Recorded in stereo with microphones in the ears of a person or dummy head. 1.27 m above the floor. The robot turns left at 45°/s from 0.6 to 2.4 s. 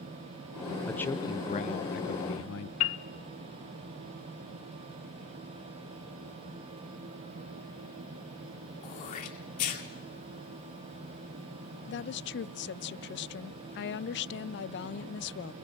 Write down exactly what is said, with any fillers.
A choking growl echoed behind me. That is truth, said Sir Tristram. I understand thy valiantness well.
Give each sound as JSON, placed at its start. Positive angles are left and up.
{"t": 0.9, "sound": "a man speaking", "azimuth_deg": 175, "distance_m": 1.0}
{"t": 2.8, "sound": "a piano", "side_deg": 40, "distance_m": 0.8}
{"t": 8.8, "sound": "throat clearing", "side_deg": 40, "distance_m": 2.0}
{"t": 11.9, "sound": "a woman speaking", "side_deg": 50, "distance_m": 0.5}